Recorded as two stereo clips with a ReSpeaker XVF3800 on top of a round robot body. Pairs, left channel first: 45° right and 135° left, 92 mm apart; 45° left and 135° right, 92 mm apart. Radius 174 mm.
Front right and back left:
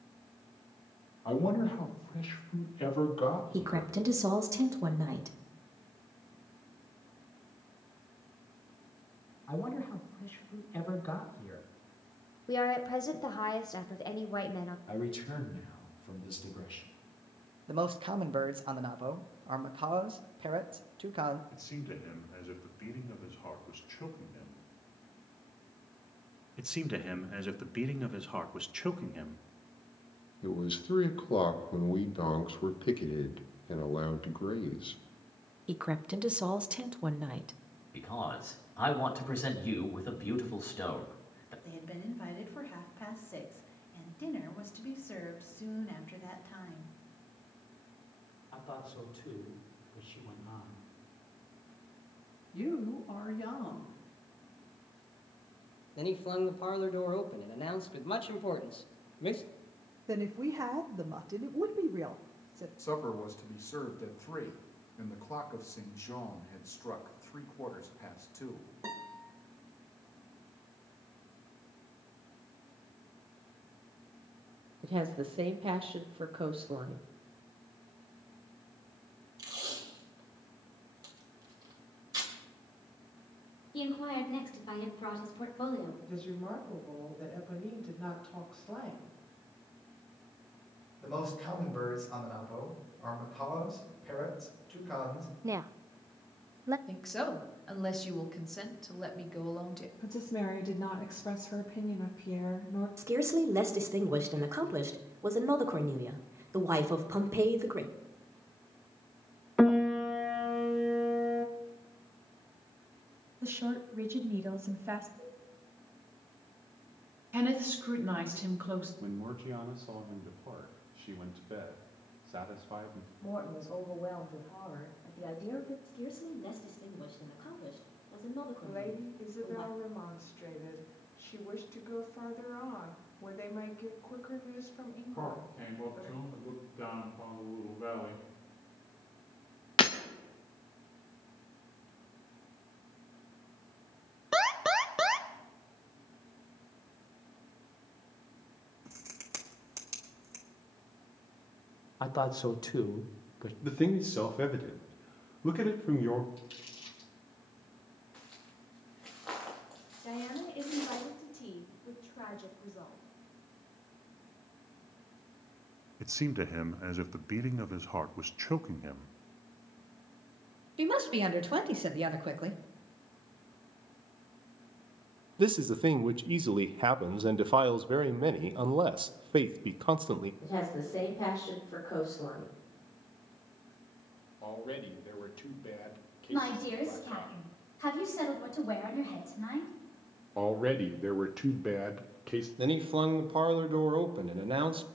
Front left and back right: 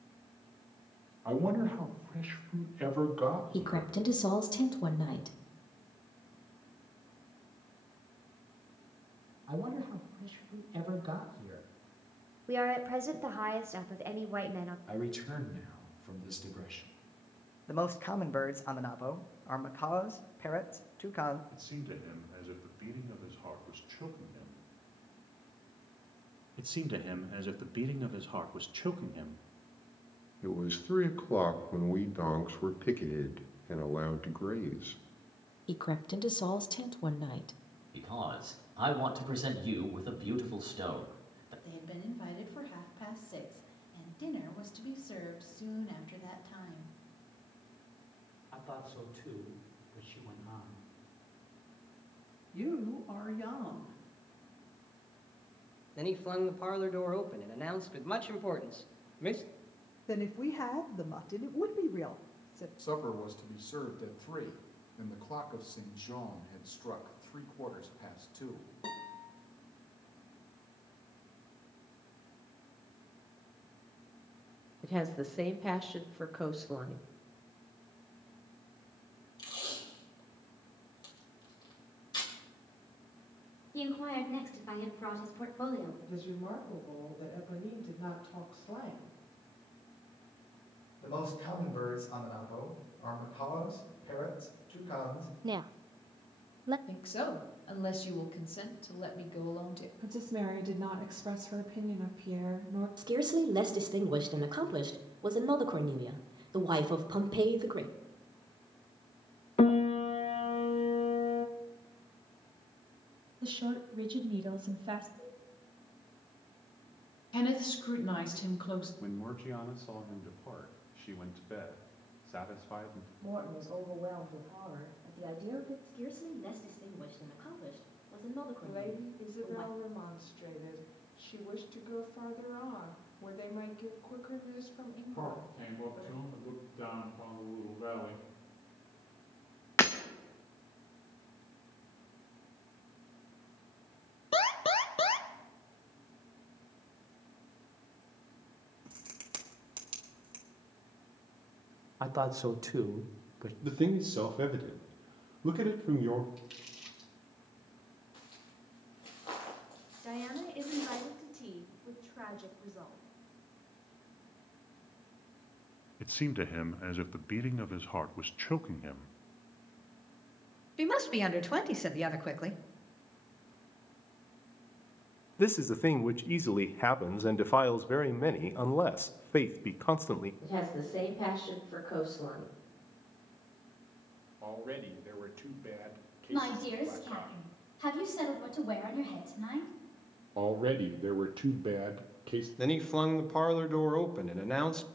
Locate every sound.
1.2 s a man speaking: 70° right, 2 m; by 3.9 s 55° right, 3.5 m
3.5 s a woman speaking: 80° left, 1.6 m
9.5 s a man speaking: 105° right, 4 m
12.5 s a woman speaking: 80° right, 1.0 m
14.9 s a man speaking: 40° right, 3 m
17.7 s a man speaking: 110° left, 0.7 m
21.5 s a man speaking: 95° right, 2 m
26.6 s a man speaking: 145° right, 1.3 m
30.4 s a man speaking: 20° right, 1.1 m
35.7 s a woman speaking: 60° left, 0.8 m
37.9 s a man speaking: 105° right, 3.5 m
41.6 s a woman speaking: 20° left, 2.5 m
48.5 s a man speaking: 20° right, 8.5 m
52.5 s a woman speaking: 25° right, 7.5 m
56.0 s a man speaking: 30° right, 1.2 m
60.1 s a woman speaking: 95° left, 0.8 m
62.8 s a man speaking: 10° left, 1.9 m
68.8 s a guitar: 75° left, 1.1 m
74.8 s a woman speaking: 135° left, 0.9 m
79.4 s tape being pulled: 85° left, 2.5 m
83.7 s a woman speaking: 15° right, 3 m
86.1 s a woman speaking: 35° left, 7.5 m
91.0 s a man speaking: 45° left, 6 m
95.4 s a woman speaking: 170° right, 0.5 m
96.9 s a woman speaking: 40° left, 1.9 m
100.0 s a woman speaking: 90° right, 1.3 m
103.0 s a woman speaking: 165° right, 1.6 m
109.6 s a piano: 45° left, 0.6 m
113.4 s a woman speaking: 160° right, 1.8 m
115.2 s a cowbell: 105° left, 8.5 m
117.3 s a woman speaking: 70° left, 2.5 m
119.0 s a man speaking: 115° left, 1.3 m
123.2 s a woman speaking: 100° right, 2.5 m
125.8 s a woman speaking: 25° right, 2.5 m
128.6 s a woman speaking: 15° left, 2 m
135.1 s a man speaking: 25° left, 4.5 m
139.8 s breaking glass: 20° right, 0.5 m
144.3 s an alarm: 50° left, 0.6 m
148.8 s a crack: 165° right, 1.3 m
152.0 s a man speaking: 85° right, 1.0 m
153.6 s a man speaking: 120° right, 1.1 m
156.4 s crumpling: 50° right, 5 m
158.1 s footsteps: 30° left, 5.5 m; by 161.0 s 55° left, 6.5 m
160.0 s a woman speaking: 55° right, 3 m
166.0 s a man speaking: 105° left, 0.6 m
170.8 s a woman speaking: 130° left, 1.3 m
175.4 s a man speaking: 110° left, 0.5 m
180.4 s a woman speaking: 5° left, 4 m
184.4 s a man speaking: 75° right, 1.8 m
186.3 s a woman speaking: 10° left, 7 m
190.4 s a man speaking: 140° right, 0.7 m
192.6 s a man speaking: 130° left, 1.0 m